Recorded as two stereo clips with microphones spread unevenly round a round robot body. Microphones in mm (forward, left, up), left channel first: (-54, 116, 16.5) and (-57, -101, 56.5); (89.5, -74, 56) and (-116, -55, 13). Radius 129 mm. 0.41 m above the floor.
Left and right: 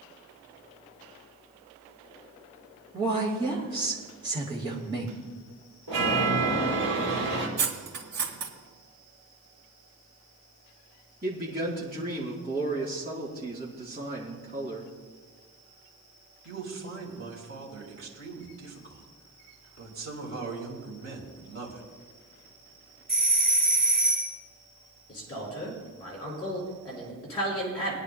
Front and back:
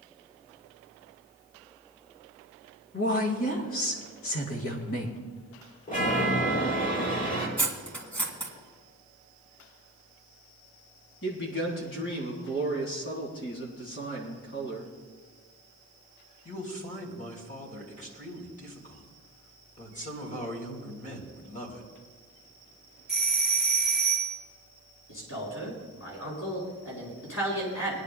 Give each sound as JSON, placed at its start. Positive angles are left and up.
{"t": 2.9, "sound": "a woman speaking", "azimuth_deg": -15, "distance_m": 2.0}
{"t": 5.9, "sound": "a chime", "azimuth_deg": -55, "distance_m": 6.0}
{"t": 7.6, "sound": "cutlery clinking", "azimuth_deg": -90, "distance_m": 2.0}
{"t": 11.2, "sound": "a man speaking", "azimuth_deg": -35, "distance_m": 3.0}
{"t": 16.4, "sound": "a man speaking", "azimuth_deg": -60, "distance_m": 3.5}
{"t": 23.1, "sound": "a doorbell", "azimuth_deg": -120, "distance_m": 1.7}
{"t": 25.1, "sound": "a man speaking", "azimuth_deg": 10, "distance_m": 4.5}